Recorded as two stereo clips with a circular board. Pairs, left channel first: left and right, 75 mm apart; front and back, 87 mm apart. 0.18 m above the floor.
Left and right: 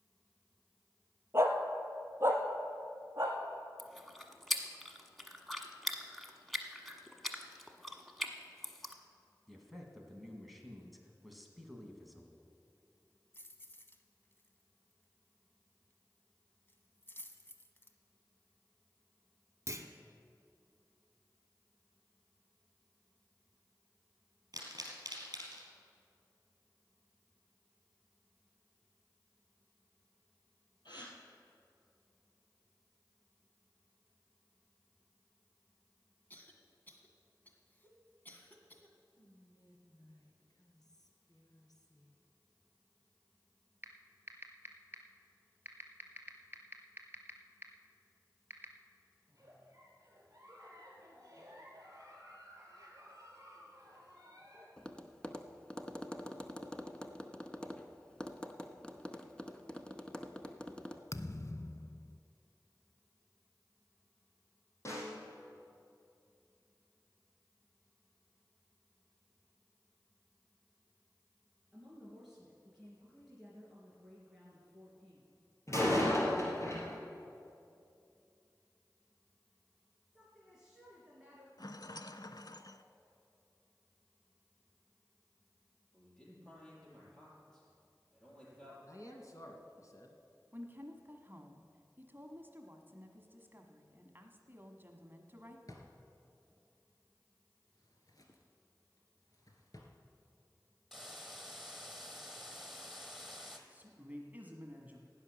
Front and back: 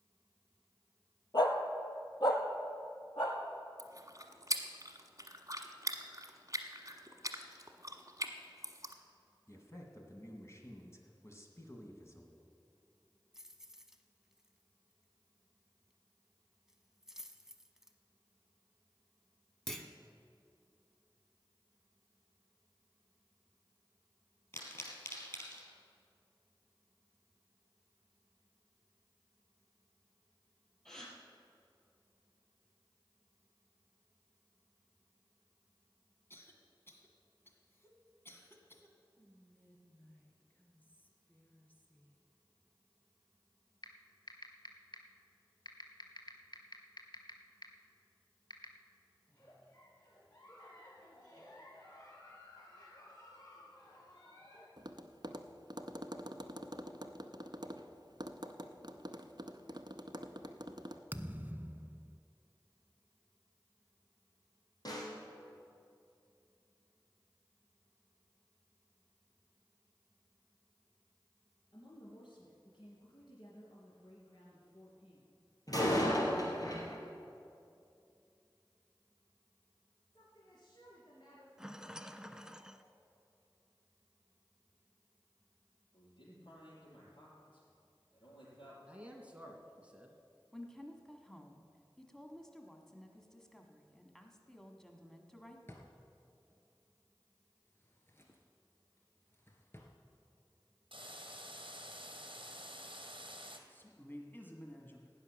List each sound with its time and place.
1.3 s a dog barking: 35° right, 1.3 m; by 3.4 s 30° right, 2.5 m
3.8 s chewing: straight behind, 1.1 m
9.5 s a man speaking: straight ahead, 1.8 m
13.3 s keys jangling: 100° left, 0.9 m
19.7 s a clunk: 85° right, 1.2 m
24.5 s a pop: 55° right, 3.5 m
30.9 s a gasp: 85° left, 3 m
36.3 s a cough: 40° left, 1.9 m
39.2 s whispering: 70° left, 2.5 m
43.8 s typing on a keyboard: 30° right, 1.2 m
49.3 s a giggle: 40° right, 3.5 m
54.8 s tapping: 165° left, 0.8 m
61.1 s a thud: 120° left, 0.5 m
64.8 s a snare drum: 40° left, 3.5 m
71.7 s a woman speaking: 5° right, 3 m
75.7 s a door slam: 40° left, 3.5 m
80.1 s a woman speaking: 5° right, 2.5 m
81.6 s a rattle: 100° left, 0.6 m
85.9 s a man speaking: 10° left, 5.5 m
88.9 s a man speaking: 110° left, 1.7 m
90.5 s a woman speaking: 80° right, 1.3 m
95.7 s a drawer: 60° left, 1.7 m
100.9 s a hiss: 175° left, 1.3 m
103.7 s a man speaking: 45° right, 1.4 m